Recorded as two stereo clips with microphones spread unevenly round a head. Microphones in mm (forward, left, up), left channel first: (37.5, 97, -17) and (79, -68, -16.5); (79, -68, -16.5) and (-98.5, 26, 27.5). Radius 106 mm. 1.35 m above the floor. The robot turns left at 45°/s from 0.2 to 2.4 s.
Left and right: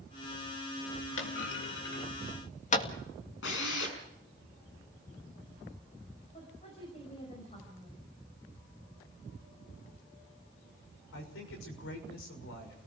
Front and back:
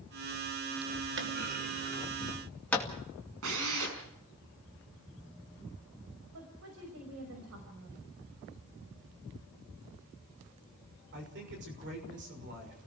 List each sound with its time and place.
1.2 s a clunk: 110° left, 2.5 m; by 2.9 s 55° left, 2.5 m
3.4 s a drill: 130° left, 5.5 m
6.3 s a woman speaking: 170° left, 5.5 m
11.1 s a man speaking: 110° left, 6 m